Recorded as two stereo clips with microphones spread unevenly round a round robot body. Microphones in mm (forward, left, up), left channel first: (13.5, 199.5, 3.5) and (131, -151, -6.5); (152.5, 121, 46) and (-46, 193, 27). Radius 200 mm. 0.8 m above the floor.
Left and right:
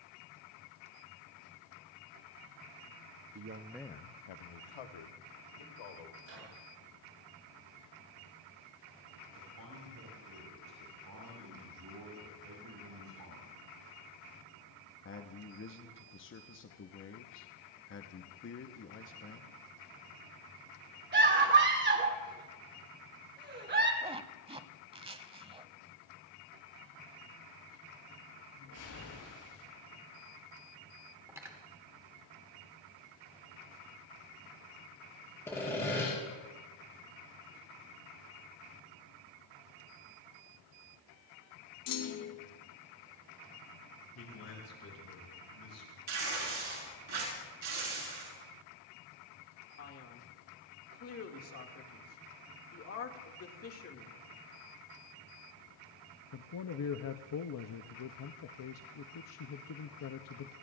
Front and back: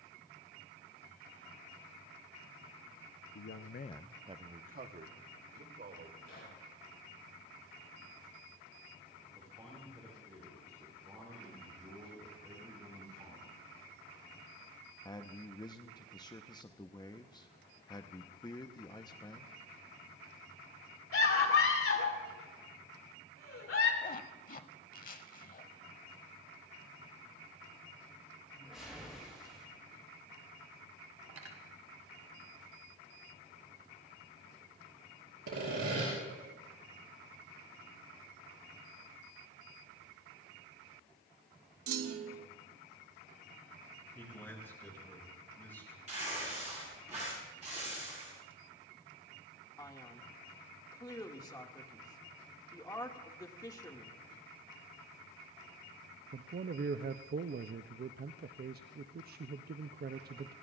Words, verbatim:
The young man, having recovered, looked all over the house. The fine pleasure is the pride and joy of everyone's heart. Had we risen to the surface of the waves? Had we cleared the ice bank? He glanced at her wistfully. Ion, clearly, Socrates, the art of the fisherman. But Guinevere had full leisure to repent the haste with which she had given credit to the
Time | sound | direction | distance
3.4 | a man speaking | 25° right | 0.9 m
6.2 | a microwave | 75° right | 9 m
9.3 | a man speaking | 120° right | 6 m
15.1 | a man speaking | 55° left | 1.0 m
21.1 | a scream | 10° right | 3 m
24.0 | a zipper | straight ahead | 0.8 m
28.5 | a whoosh | 70° left | 8 m
31.3 | cutlery clinking | 155° right | 0.9 m
35.5 | sawing | 165° right | 5.5 m
41.9 | a clunk | 155° left | 1.0 m
44.1 | a man speaking | 60° left | 6.5 m
46.1 | tearing paper | 125° right | 4.5 m
49.8 | a man speaking | 55° left | 2 m
56.3 | a man speaking | 145° left | 0.5 m